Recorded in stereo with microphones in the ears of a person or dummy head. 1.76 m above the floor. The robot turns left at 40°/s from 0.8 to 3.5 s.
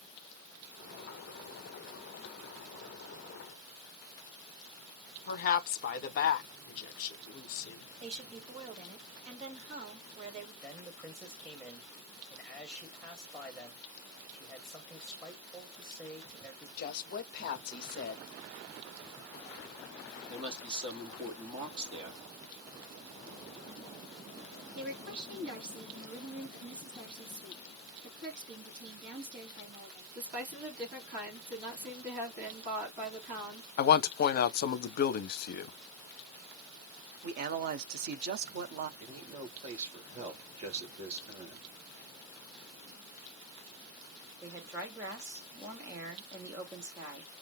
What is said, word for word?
Perhaps by the back, conjectured Lucy. They should be boiled in it, and then hung where they would... Then the princess came in, and as she passed by them, she had something spiteful to say to every... Just what Patsy said. There must be some important marks there. They were questioning Darcy in the living room of Missus Darcy's suite, the clerks being detained downstairs by Mulligan. The spices of different kinds did not seem to have been bought by the pound. I want to point out some of the buildings to you. We analyzed to see just what lot... It ain't no place for help just at this time. They had dry grass, warm air, and the open sky.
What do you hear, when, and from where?
5.3 s a woman speaking: 45° left (ahead or behind), 1.1 m
8.0 s a woman speaking: 45° right (ahead or behind), 1.8 m
10.6 s a man speaking: 10° right (ahead or behind), 1.3 m
16.8 s a woman speaking: 45° left (ahead or behind), 0.8 m
20.3 s a woman speaking: 40° right (ahead or behind), 1.5 m
24.8 s a woman speaking: 65° right (ahead or behind), 3 m
30.1 s a woman speaking: 60° right (ahead or behind), 3 m
33.8 s a man speaking: 65° left (ahead or behind), 0.5 m
37.2 s a man speaking: 45° right (ahead or behind), 0.6 m
39.0 s a man speaking: 45° right (ahead or behind), 2.5 m
44.4 s a woman speaking: 25° right (ahead or behind), 1.5 m